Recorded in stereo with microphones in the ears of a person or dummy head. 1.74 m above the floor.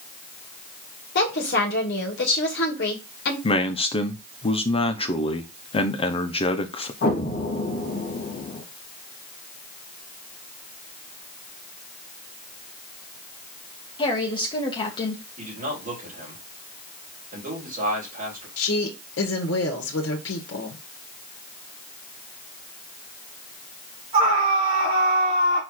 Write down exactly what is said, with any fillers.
Then Cassandra knew that she was hungry, and Manston was naturally an energetic Harry, the schooner captain. He did not look at him, and though his eyes passed her... She is in Wales with her people.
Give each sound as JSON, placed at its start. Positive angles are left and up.
{"t": 1.1, "sound": "a woman speaking", "side_deg": 55, "distance_m": 2.5}
{"t": 3.4, "sound": "a man speaking", "side_deg": 30, "distance_m": 1.0}
{"t": 7.0, "sound": "an explosion", "side_deg": 50, "distance_m": 3.0}
{"t": 14.0, "sound": "a woman speaking", "side_deg": 20, "distance_m": 2.5}
{"t": 15.4, "sound": "a man speaking", "side_deg": -45, "distance_m": 4.5}
{"t": 18.6, "sound": "a woman speaking", "side_deg": 75, "distance_m": 2.0}
{"t": 24.1, "sound": "a scream", "side_deg": -35, "distance_m": 3.5}